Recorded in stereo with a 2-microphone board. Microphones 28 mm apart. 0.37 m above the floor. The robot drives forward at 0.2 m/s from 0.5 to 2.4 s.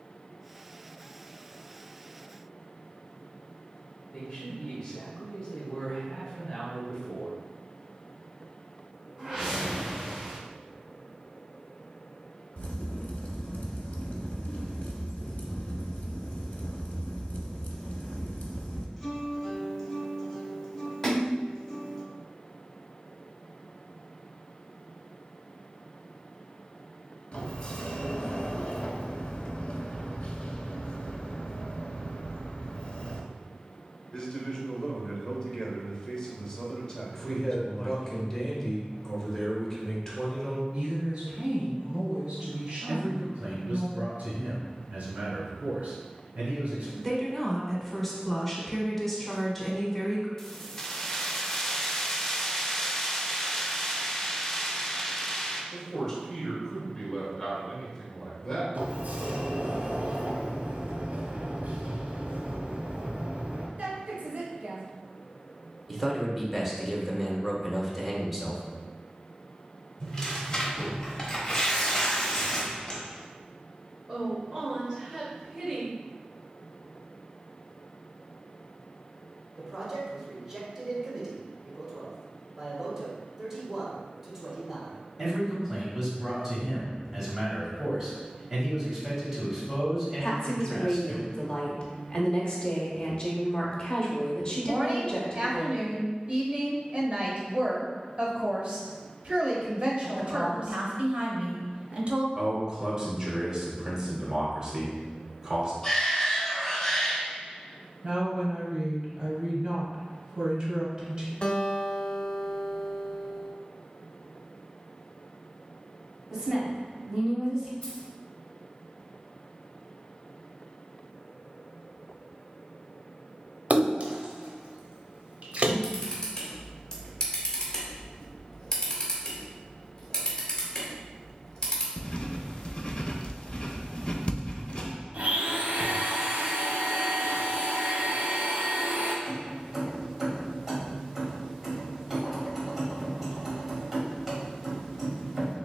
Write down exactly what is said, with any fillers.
They should be exactly as they were half an hour before. This division alone had held together in the face of the southern attack. If we had Buck and Dandy over there, we could make twenty of them. Neither is Kane always to be shot. Every complaint was brought to him, as a matter of course, and he was... They do not, at first blush, appear to discharge any very... Of course, Peter couldn't be left out of anything like that. He thought it would be best to give the man rope enough to hang himself. Oh, Aunt, have pity. The project was rejected in committee, April twelfth, by a vote of thirty-one to twenty-nine. Every complaint was brought to him, as a matter of course, and he was expected to expose and Patsy was radiant with delight. And the next day, Aunt Jane remarked casually that she did not object to afternoon, evening, and night were, of course, purely conventional terms. Passed behind me and told. Oh, clubs injurious to Princeton democracy. Cost. Now when I read, I read not for interrupting you. The Smith, leaning with his hands.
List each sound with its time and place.
4.1 s a man speaking: 20° left (ahead or behind), 1.2 m
9.2 s a whoosh: 15° right (ahead or behind), 1.7 m
12.6 s a crack: 65° left (ahead or behind), 0.7 m
19.0 s a guitar: 10° left (ahead or behind), 1.1 m
21.0 s a splash: 20° left (ahead or behind), 1.4 m
27.3 s a sliding door: 50° left (ahead or behind), 0.5 m
34.1 s a man speaking: 30° left (ahead or behind), 0.9 m
37.1 s a man speaking: 20° left (ahead or behind), 0.9 m
40.7 s a woman speaking: 30° right (ahead or behind), 1.5 m
42.9 s a man speaking: 60° right (ahead or behind), 2.0 m
47.0 s a woman speaking: 5° left (ahead or behind), 0.8 m
50.4 s keys jangling: 15° left (ahead or behind), 0.5 m
55.7 s a man speaking: 20° left (ahead or behind), 1.6 m
58.7 s a sliding door: 75° right (ahead or behind), 0.8 m
63.8 s a woman speaking: 55° right (ahead or behind), 1.5 m
65.9 s a man speaking: centre (ahead or behind), 0.8 m
70.0 s tearing paper: 20° left (ahead or behind), 1.1 m
74.1 s a woman speaking: 25° right (ahead or behind), 1.4 m
79.6 s a man speaking: 15° right (ahead or behind), 1.3 m
85.2 s a man speaking: 10° right (ahead or behind), 1.8 m
90.2 s a woman speaking: 35° left (ahead or behind), 1.0 m
94.7 s a woman speaking: 40° right (ahead or behind), 1.2 m
100.0 s a woman speaking: 50° right (ahead or behind), 1.2 m
102.3 s a man speaking: 25° right (ahead or behind), 1.2 m
105.8 s a shout: 20° left (ahead or behind), 1.3 m
108.0 s a woman speaking: 30° right (ahead or behind), 1.1 m
111.4 s a guitar: 40° left (ahead or behind), 0.7 m
116.3 s a woman speaking: 15° right (ahead or behind), 1.7 m
117.8 s keys jangling: 45° left (ahead or behind), 1.6 m
123.7 s a splash: 55° right (ahead or behind), 0.5 m
125.8 s a camera shutter: 30° left (ahead or behind), 1.2 m
132.0 s writing: 40° left (ahead or behind), 0.5 m
135.1 s a blender: 65° right (ahead or behind), 0.9 m
139.2 s keys jangling: 15° right (ahead or behind), 1.3 m